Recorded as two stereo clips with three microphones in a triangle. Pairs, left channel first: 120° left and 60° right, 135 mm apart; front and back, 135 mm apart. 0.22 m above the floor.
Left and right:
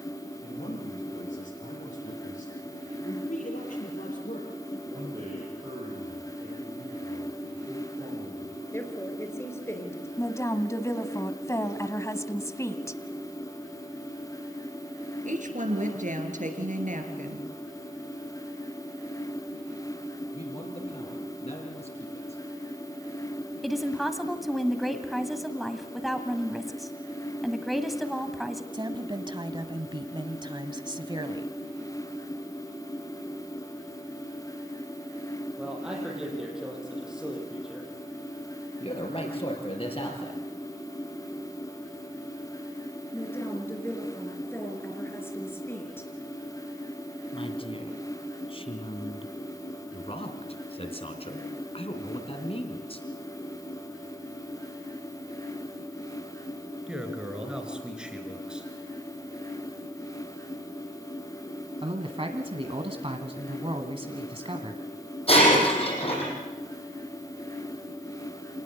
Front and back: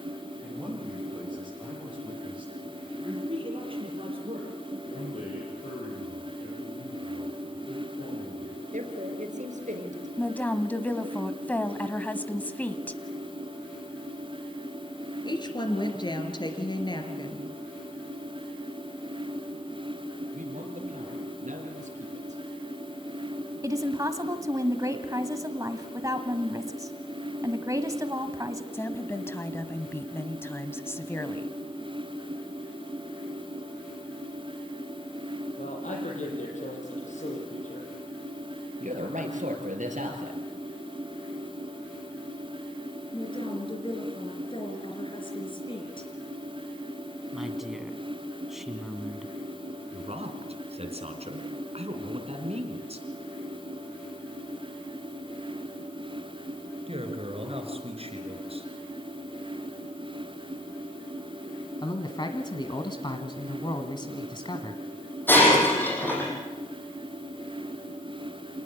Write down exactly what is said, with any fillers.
In one of these places, I was witnessed through the inaction of God's word. One day, therefore, it seems fitting. Madame de Villefort fell at her husband's feet. Each one went down, taking a napkin. We want the power. Now we must keep it. It is impossible to win the great prizes of life without running risks. And the greatest of all prizes. Sam had been tied up and beat many times severely. Well, I forgive their killing such a silly creature. You're the right sort for this outfit. Madame de Villefort fell at her husband's feet. My dear, she murmured. Robbed, said Sancho. I don't know what that means. Dear girl, how sweet she looks. Among the fragments of the oldest Bibles in the world recently discovered,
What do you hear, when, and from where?
0.4 s a man speaking: 85° left, 9.5 m; by 3.2 s 95° left, 10.5 m
3.3 s a man speaking: 135° left, 7 m
4.9 s a man speaking: 5° left, 9 m
8.7 s a woman speaking: 170° right, 4 m
10.2 s a woman speaking: 70° left, 1.1 m
15.2 s a woman speaking: 55° right, 3 m
20.3 s a man speaking: 160° left, 4 m
23.6 s a woman speaking: 150° right, 1.3 m
28.7 s a woman speaking: 55° right, 1.1 m
35.6 s a man speaking: 25° left, 7 m
38.8 s a man speaking: 165° left, 4 m
43.1 s a woman speaking: 50° left, 4 m
47.3 s a woman speaking: 95° left, 2 m
49.9 s a man speaking: 155° left, 3 m
56.9 s a man speaking: 145° right, 4 m
61.8 s a man speaking: 40° right, 1.4 m
65.3 s breaking glass: 75° left, 6.5 m